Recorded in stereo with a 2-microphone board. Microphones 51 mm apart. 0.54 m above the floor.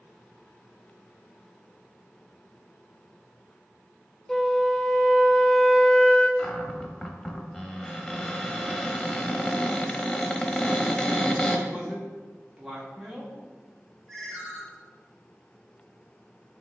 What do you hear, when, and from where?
4.3 s a flute: 5° left (ahead or behind), 0.5 m
6.4 s a cupboard door: 15° left (ahead or behind), 0.8 m
11.7 s a man speaking: 10° right (ahead or behind), 1.4 m
14.1 s a ringtone: 5° left (ahead or behind), 2.5 m